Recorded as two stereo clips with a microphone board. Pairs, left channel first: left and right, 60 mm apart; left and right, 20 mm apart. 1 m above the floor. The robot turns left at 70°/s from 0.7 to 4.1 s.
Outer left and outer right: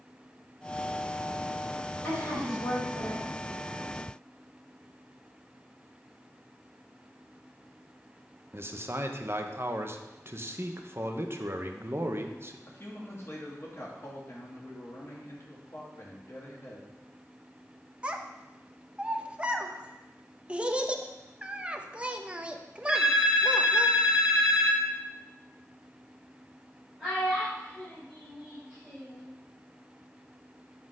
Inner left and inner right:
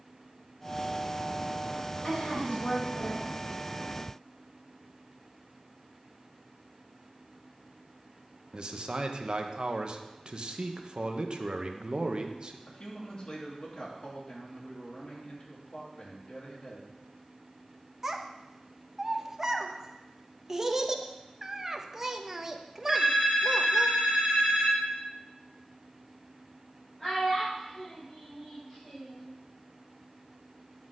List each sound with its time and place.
2.0 s a woman speaking: 150° left, 4.5 m; by 3.3 s 65° left, 4.5 m
8.5 s a man speaking: 40° right (ahead or behind), 0.7 m
12.7 s a man speaking: 40° left (ahead or behind), 2.5 m
18.0 s a child speaking: 15° right (ahead or behind), 0.7 m
22.9 s a phone ringing: 10° right (ahead or behind), 1.5 m
27.0 s a child speaking: 5° right (ahead or behind), 3.5 m